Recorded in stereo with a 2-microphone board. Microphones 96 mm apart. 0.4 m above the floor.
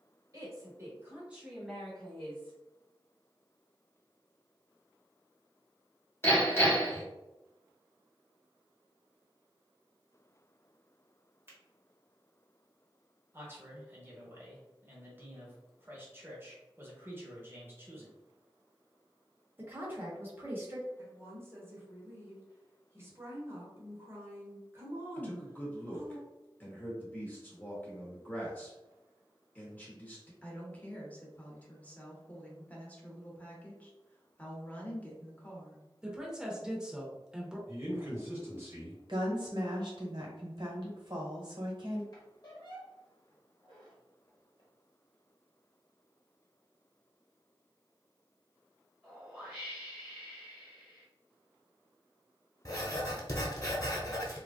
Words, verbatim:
It's a big country, America is. Oxford had given way, and the dean of Christ Church was a creature of James' choosing. The contract was pretty strict. At once, as if relieved, he sprang up and crying, "Come on!" He took a good look oh. and heard the beasts walking on the grass. And she distinct. "I don't care," said Polly to himself, holding fast her little package. "I'll run and get in the car." The princess did so, and brought the inconsistency. "Gun smashed in that confounded fall, so I can't."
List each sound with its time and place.
0.3 s a woman speaking: 40° right (ahead or behind), 1.5 m; by 2.6 s 20° left (ahead or behind), 1.7 m
6.2 s hammering: 25° left (ahead or behind), 1.7 m
11.5 s a finger snap: 25° right (ahead or behind), 1.0 m
13.3 s a man speaking: 25° right (ahead or behind), 1.1 m
19.6 s a woman speaking: 20° right (ahead or behind), 0.8 m
21.0 s a woman speaking: 25° right (ahead or behind), 1.1 m
25.2 s a man speaking: 15° left (ahead or behind), 0.9 m
30.4 s a woman speaking: 15° left (ahead or behind), 0.8 m
36.0 s a woman speaking: 10° right (ahead or behind), 0.8 m
37.7 s a man speaking: 25° right (ahead or behind), 1.9 m
39.1 s a woman speaking: 55° right (ahead or behind), 1.3 m
42.1 s a squeak: 50° left (ahead or behind), 1.0 m
49.0 s a whoosh: 10° right (ahead or behind), 1.7 m
52.6 s writing: 40° left (ahead or behind), 0.8 m